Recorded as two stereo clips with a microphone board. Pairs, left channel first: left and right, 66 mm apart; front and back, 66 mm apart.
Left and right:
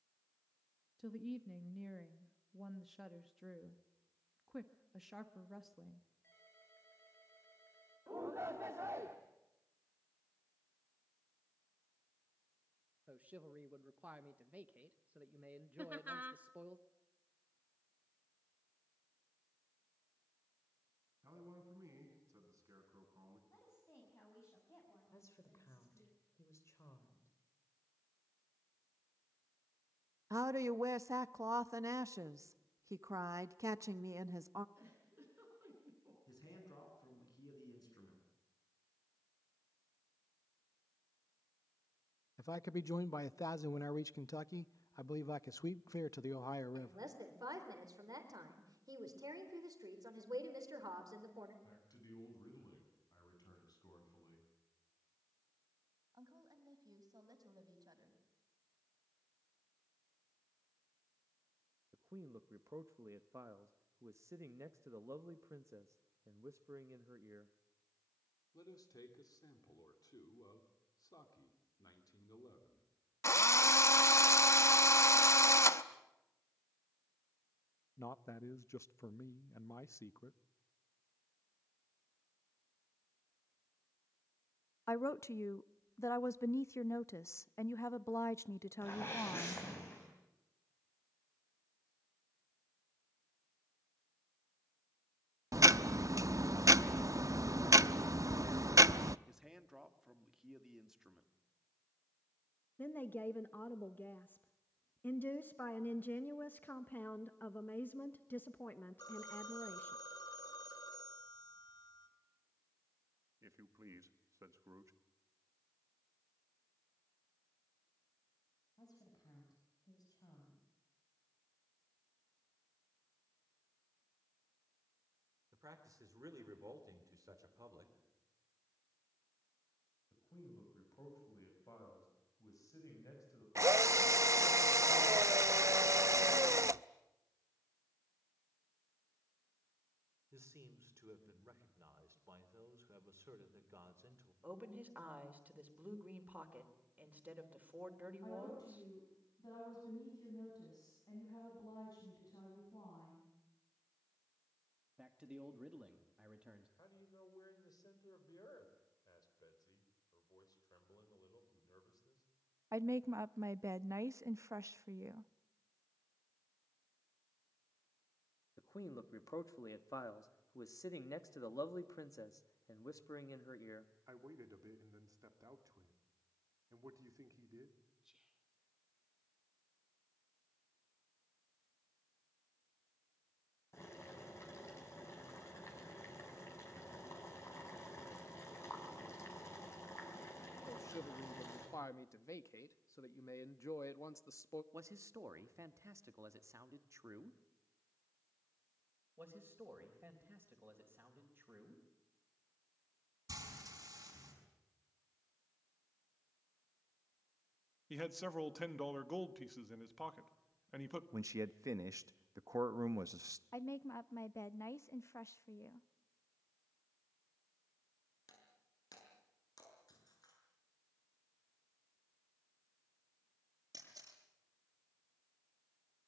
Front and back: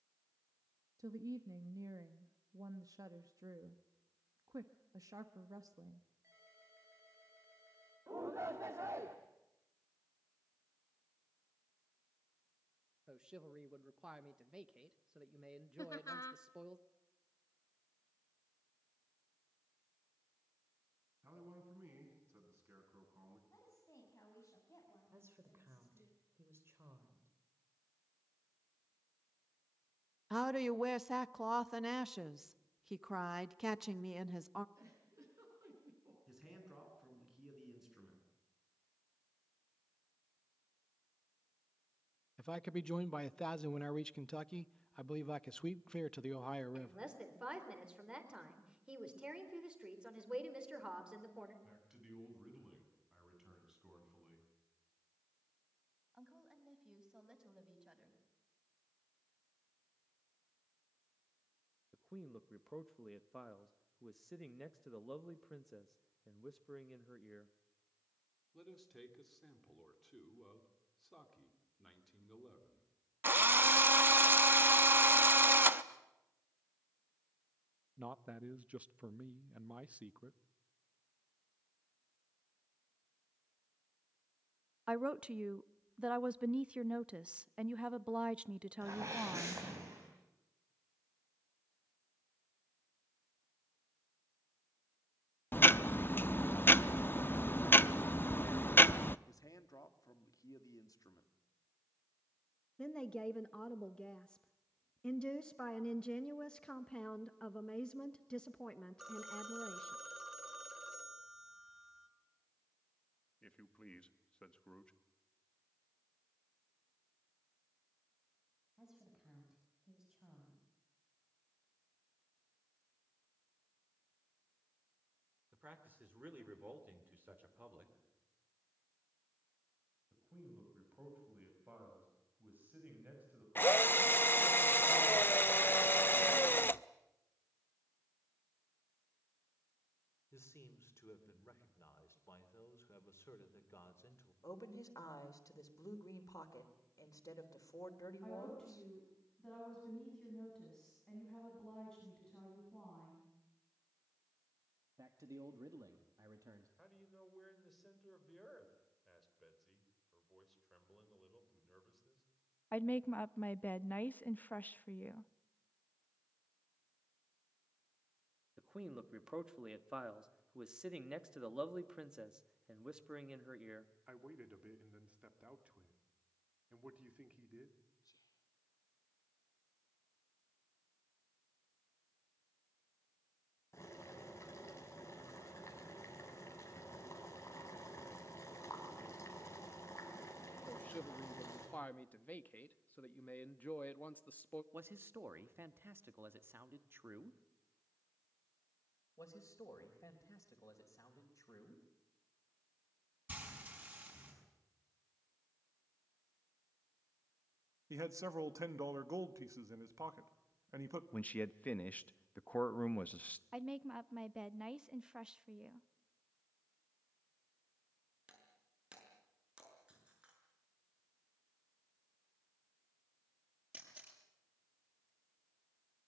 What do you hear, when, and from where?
1.0 s a woman speaking: 175° right, 1.0 m
6.2 s a ringtone: 140° left, 9.5 m
8.1 s a shout: 135° right, 1.5 m
13.1 s a man speaking: 115° right, 0.8 m
15.8 s laughter: 30° right, 1.6 m
21.2 s a man speaking: 130° right, 8.5 m
23.5 s a woman speaking: 45° left, 6 m
25.1 s a woman speaking: 130° left, 3 m
30.3 s a woman speaking: 95° right, 0.8 m
34.8 s a giggle: 145° right, 7.5 m
36.3 s a man speaking: 95° left, 8.5 m
42.4 s a man speaking: 80° left, 0.6 m
46.8 s a woman speaking: 105° right, 3.5 m
51.6 s a man speaking: 100° left, 8 m
56.1 s a woman speaking: 100° right, 4.5 m
61.9 s a man speaking: 85° right, 0.8 m
68.5 s a man speaking: 90° left, 3 m
73.2 s a drill: 130° left, 1.0 m
78.0 s a man speaking: 115° left, 0.5 m
84.9 s a woman speaking: 115° left, 0.5 m
88.8 s a sneeze: 140° left, 5 m
95.5 s ticking: 55° right, 0.5 m
99.3 s a man speaking: 5° right, 1.9 m
102.8 s a woman speaking: 65° left, 1.0 m
109.0 s a phone ringing: 95° left, 2.5 m
113.4 s a man speaking: 70° right, 1.5 m
118.8 s a woman speaking: 100° left, 4.5 m
125.5 s a man speaking: 120° right, 3 m
130.1 s a man speaking: 120° left, 6 m
133.6 s a drill: 55° right, 0.5 m
140.3 s a man speaking: 45° right, 3 m
144.4 s a woman speaking: 25° right, 3.5 m
148.2 s a woman speaking: 80° left, 9 m
155.0 s a man speaking: 160° right, 1.7 m
156.8 s a man speaking: 90° left, 4.5 m
162.7 s a woman speaking: 60° right, 0.6 m
168.6 s a man speaking: 105° left, 1.4 m
174.1 s a man speaking: 110° right, 2.5 m
178.0 s whispering: 5° right, 2.5 m
183.7 s boiling: 45° left, 6.5 m
190.7 s a man speaking: 60° left, 1.0 m
194.7 s a man speaking: 125° right, 1.1 m
199.2 s a man speaking: 30° right, 3.5 m
203.3 s frying: 115° right, 7 m
207.9 s a man speaking: straight behind, 1.3 m
211.1 s a man speaking: 65° right, 0.7 m
213.5 s a woman speaking: 110° left, 0.6 m
218.3 s breaking glass: 110° left, 7 m
223.7 s a camera shutter: 115° right, 6.5 m